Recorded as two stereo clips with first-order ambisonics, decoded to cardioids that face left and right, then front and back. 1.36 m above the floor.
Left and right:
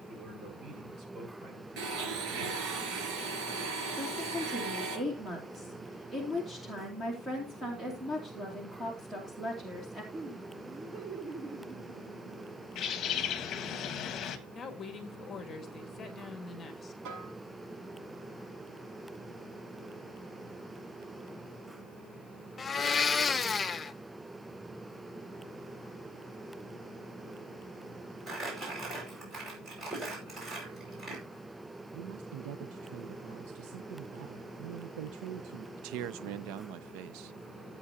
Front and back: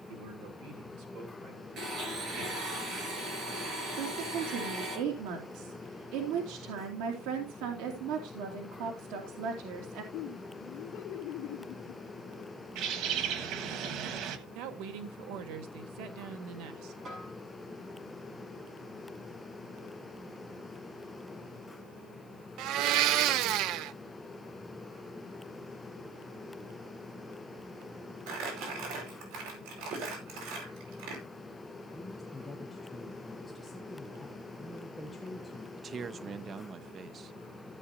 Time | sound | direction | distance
0.1 | a man speaking | 160° right | 4 m
1.8 | a blender | 125° right | 5 m
4.0 | a woman speaking | 170° right | 2.5 m
10.1 | laughter | 40° right | 1.4 m
12.8 | a bird | 145° left | 1.4 m
14.5 | a woman speaking | 155° left | 1.6 m
17.1 | a snare drum | 120° right | 7 m
22.6 | a blender | 160° left | 0.5 m
28.3 | crumpling | 160° right | 5.5 m
31.9 | a woman speaking | 85° right | 1.0 m
35.8 | a man speaking | 115° right | 0.6 m